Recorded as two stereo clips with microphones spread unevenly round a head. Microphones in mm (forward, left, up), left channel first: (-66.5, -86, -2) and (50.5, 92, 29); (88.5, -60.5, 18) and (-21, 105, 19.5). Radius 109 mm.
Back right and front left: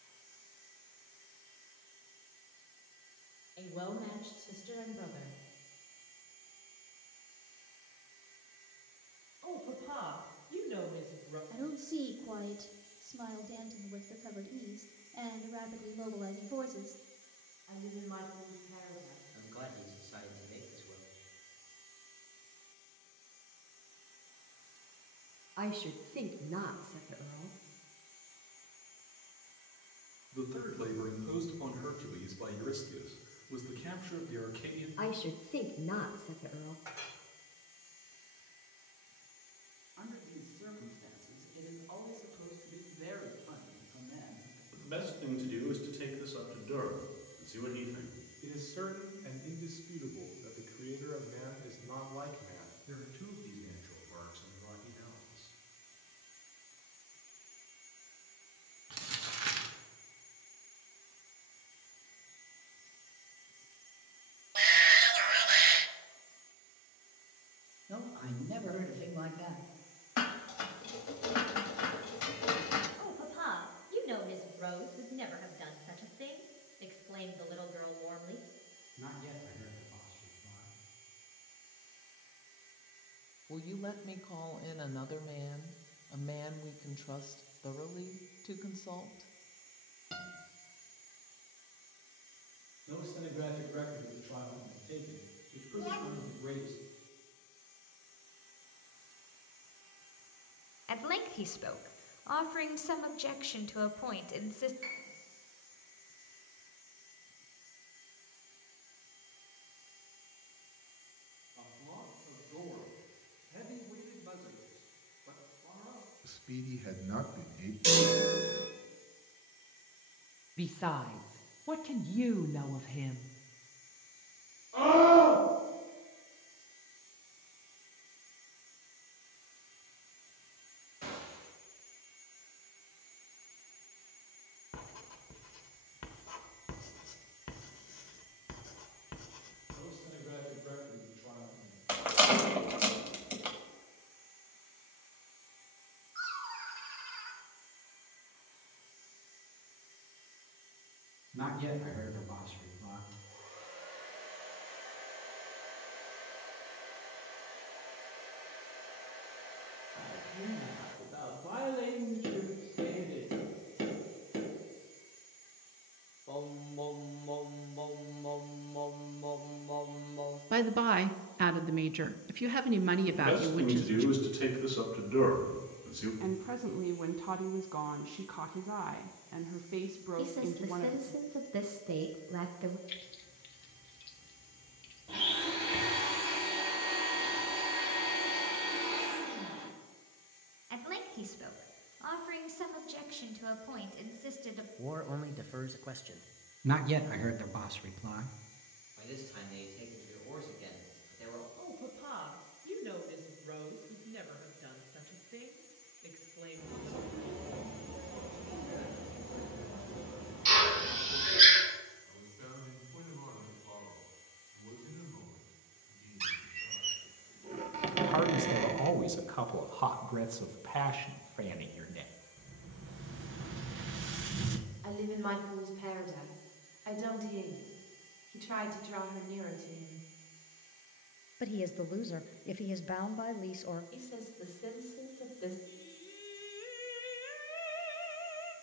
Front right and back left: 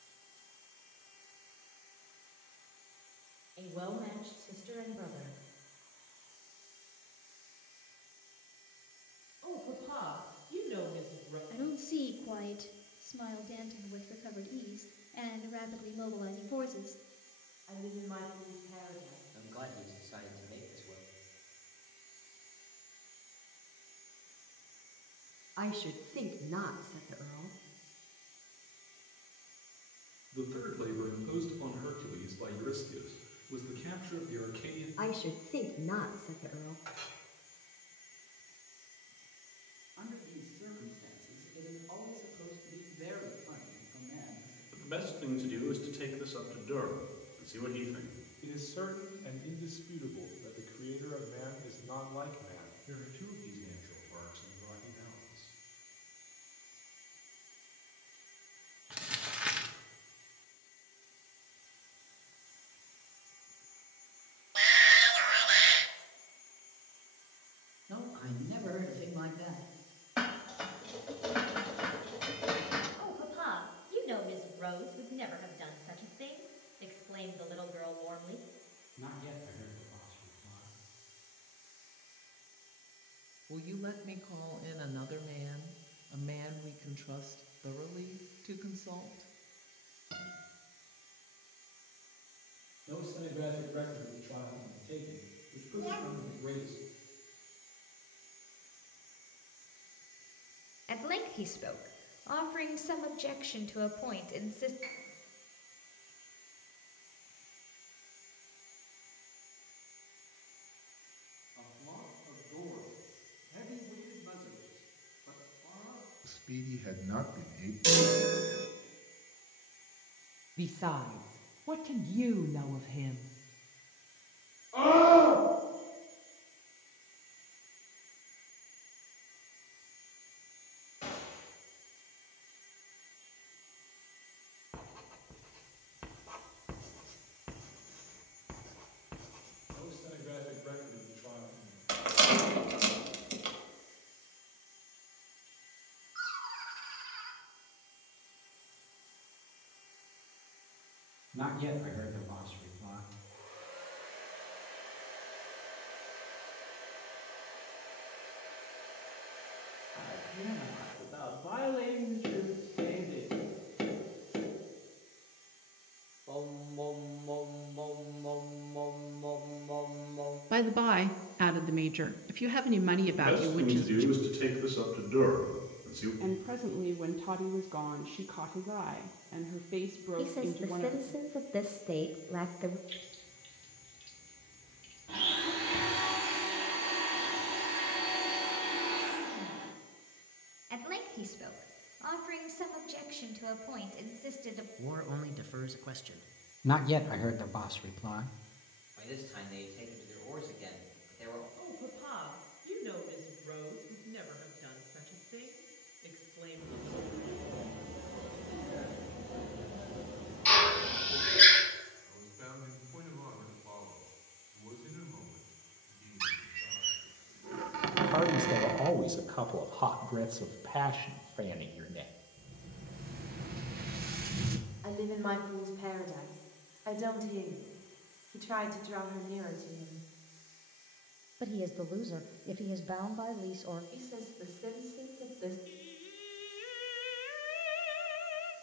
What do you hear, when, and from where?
3.6 s a woman speaking: 165° left, 3.5 m
9.4 s a woman speaking: 95° left, 5 m
11.5 s a woman speaking: 20° right, 0.9 m
17.7 s a woman speaking: 45° left, 5 m
19.3 s a man speaking: 55° left, 2.5 m
25.6 s a woman speaking: 110° left, 0.9 m
30.3 s a man speaking: 100° left, 4.5 m
35.0 s a woman speaking: 95° right, 0.7 m
36.9 s a clink: 135° left, 3 m
40.0 s a man speaking: 85° left, 2.5 m
44.7 s a man speaking: 40° left, 4 m
48.4 s a man speaking: 5° left, 2.5 m
52.9 s a man speaking: 80° left, 5 m
58.9 s crumpling: 40° left, 1.2 m
64.5 s a shout: 105° left, 0.8 m
67.9 s a man speaking: 115° left, 2 m
70.2 s dishes clattering: 150° right, 1.1 m
73.0 s a woman speaking: 100° left, 1.8 m
79.0 s a man speaking: 5° left, 3 m
83.5 s a woman speaking: 170° left, 0.7 m
90.1 s a guitar: 145° left, 1.6 m
92.9 s a man speaking: 80° left, 3 m
95.7 s a child speaking: 175° left, 0.8 m
100.9 s a woman speaking: 110° right, 0.7 m
104.8 s a piano: 85° left, 3 m
111.5 s a man speaking: 115° left, 5 m
116.2 s a man speaking: 100° left, 0.9 m
117.8 s a chime: 95° left, 1.9 m
120.6 s a woman speaking: 175° left, 0.6 m
124.7 s a scream: 20° left, 4 m
131.0 s a gunshot: straight ahead, 1.7 m
134.7 s writing: 155° right, 0.9 m
139.7 s a man speaking: 30° left, 4 m
141.9 s a rattle: 130° left, 1.3 m
146.2 s laughter: 100° left, 3 m
151.3 s a man speaking: 60° left, 4.5 m
153.1 s a hair dryer: 100° left, 3 m
159.9 s a woman speaking: 10° left, 1.7 m
162.2 s tapping: 30° left, 3 m
166.3 s singing: 165° right, 0.9 m
170.5 s a woman speaking: 100° left, 0.6 m
173.1 s a man speaking: 95° left, 4.5 m
176.2 s a woman speaking: 65° left, 0.6 m
180.2 s a woman speaking: 40° left, 0.7 m
182.9 s keys jangling: 170° right, 1.2 m
185.1 s a blender: 120° left, 2 m
190.7 s a woman speaking: 85° left, 1.3 m
194.8 s a man speaking: 140° left, 0.6 m
196.6 s a man speaking: 10° left, 0.7 m
199.0 s a man speaking: 40° left, 5 m
201.6 s a woman speaking: 105° left, 1.7 m
206.6 s footsteps: 135° left, 4 m; by 211.4 s 55° left, 4.5 m
210.4 s a drill: 25° left, 3 m
212.1 s a man speaking: 40° left, 4 m
216.2 s a squeak: 120° left, 0.5 m
217.9 s a man speaking: 55° left, 0.8 m
222.4 s an explosion: 90° left, 0.8 m
224.8 s a woman speaking: 50° left, 2.5 m
231.4 s a woman speaking: 165° right, 0.5 m
233.9 s a woman speaking: 175° left, 2.5 m
235.7 s singing: 45° right, 0.6 m